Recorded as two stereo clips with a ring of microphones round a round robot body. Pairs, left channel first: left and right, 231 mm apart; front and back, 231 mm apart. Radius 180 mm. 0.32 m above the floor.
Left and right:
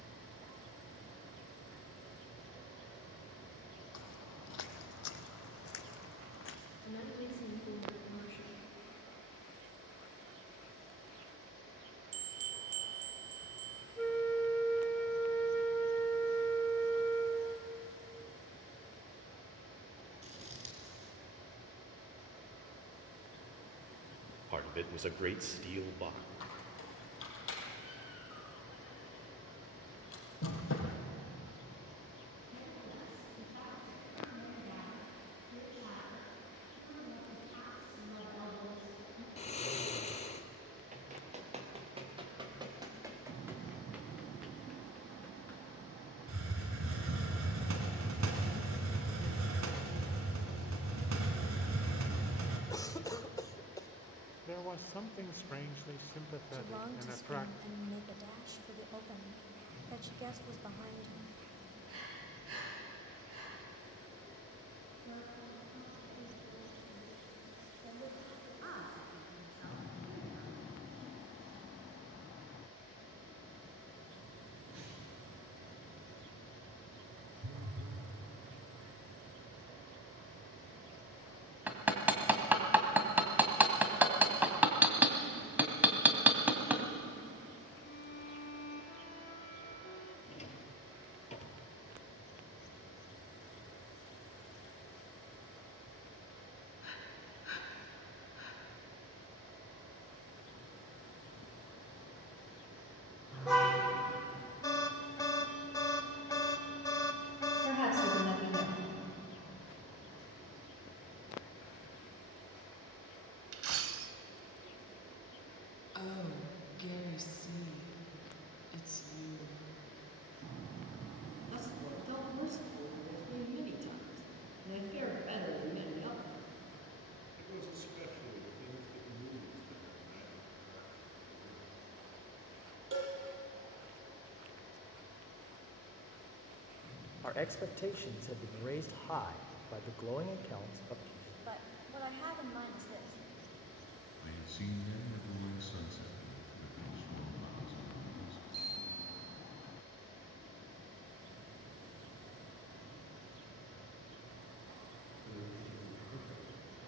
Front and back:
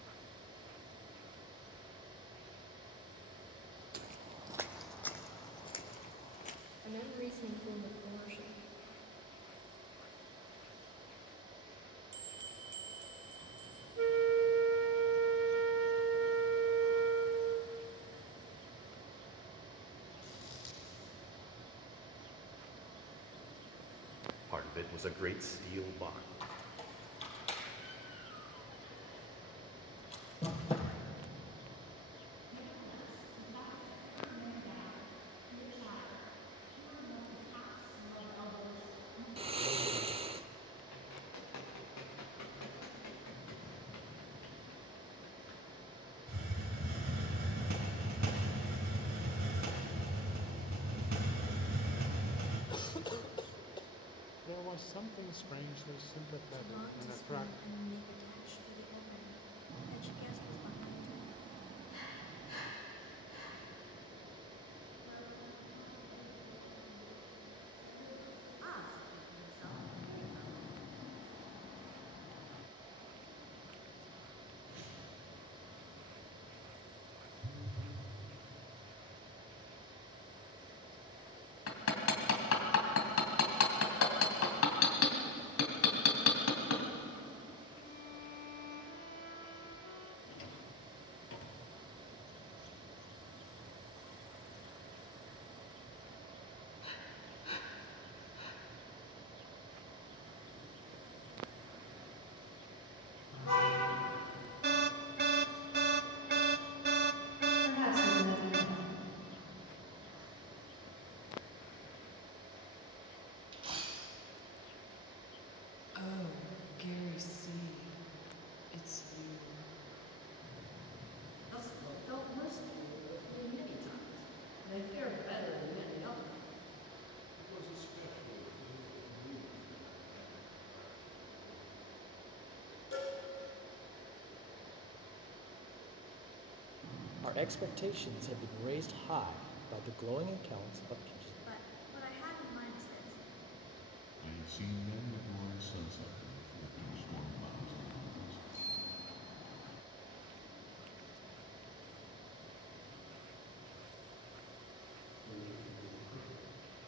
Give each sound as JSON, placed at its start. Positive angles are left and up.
{"t": 3.9, "sound": "footsteps", "azimuth_deg": 135, "distance_m": 0.7}
{"t": 6.8, "sound": "a woman speaking", "azimuth_deg": 125, "distance_m": 2.0}
{"t": 12.1, "sound": "a bell", "azimuth_deg": -125, "distance_m": 1.0}
{"t": 14.0, "sound": "a flute", "azimuth_deg": 175, "distance_m": 0.9}
{"t": 20.2, "sound": "scissors", "azimuth_deg": -30, "distance_m": 4.0}
{"t": 24.5, "sound": "a man speaking", "azimuth_deg": -110, "distance_m": 1.2}
{"t": 26.4, "sound": "a squeak", "azimuth_deg": 65, "distance_m": 4.0}
{"t": 32.5, "sound": "a woman speaking", "azimuth_deg": -145, "distance_m": 4.0}
{"t": 39.4, "sound": "snoring", "azimuth_deg": 130, "distance_m": 0.8}
{"t": 40.9, "sound": "running footsteps", "azimuth_deg": -35, "distance_m": 5.0}
{"t": 46.3, "sound": "a hiss", "azimuth_deg": -125, "distance_m": 2.5}
{"t": 52.7, "sound": "a cough", "azimuth_deg": 35, "distance_m": 1.3}
{"t": 54.5, "sound": "a man speaking", "azimuth_deg": 25, "distance_m": 1.0}
{"t": 56.5, "sound": "a woman speaking", "azimuth_deg": -20, "distance_m": 1.7}
{"t": 61.9, "sound": "breathing", "azimuth_deg": -70, "distance_m": 10.0}
{"t": 65.0, "sound": "a woman speaking", "azimuth_deg": -30, "distance_m": 6.0}
{"t": 68.6, "sound": "a woman speaking", "azimuth_deg": -140, "distance_m": 4.0}
{"t": 74.7, "sound": "a whoosh", "azimuth_deg": -135, "distance_m": 4.5}
{"t": 77.4, "sound": "a phone buzzing", "azimuth_deg": -120, "distance_m": 2.5}
{"t": 81.7, "sound": "hammering", "azimuth_deg": -10, "distance_m": 2.5}
{"t": 87.8, "sound": "a violin", "azimuth_deg": 45, "distance_m": 3.5}
{"t": 90.2, "sound": "a drawer", "azimuth_deg": 30, "distance_m": 2.5}
{"t": 96.8, "sound": "breathing", "azimuth_deg": 65, "distance_m": 3.5}
{"t": 103.3, "sound": "a car horn", "azimuth_deg": -5, "distance_m": 10.0}
{"t": 104.6, "sound": "an alarm", "azimuth_deg": 160, "distance_m": 1.1}
{"t": 107.6, "sound": "a woman speaking", "azimuth_deg": -30, "distance_m": 9.5}
{"t": 113.5, "sound": "a dropped coin", "azimuth_deg": -110, "distance_m": 1.0}
{"t": 115.9, "sound": "a woman speaking", "azimuth_deg": 20, "distance_m": 4.0}
{"t": 121.5, "sound": "a man speaking", "azimuth_deg": -30, "distance_m": 5.0}
{"t": 127.4, "sound": "a man speaking", "azimuth_deg": -45, "distance_m": 4.5}
{"t": 132.9, "sound": "a cowbell", "azimuth_deg": -55, "distance_m": 6.0}
{"t": 137.2, "sound": "a man speaking", "azimuth_deg": 155, "distance_m": 1.0}
{"t": 141.5, "sound": "a woman speaking", "azimuth_deg": -20, "distance_m": 2.5}
{"t": 144.2, "sound": "a man speaking", "azimuth_deg": 60, "distance_m": 2.5}
{"t": 148.5, "sound": "a bicycle bell", "azimuth_deg": -100, "distance_m": 9.5}
{"t": 155.2, "sound": "a man speaking", "azimuth_deg": -75, "distance_m": 7.0}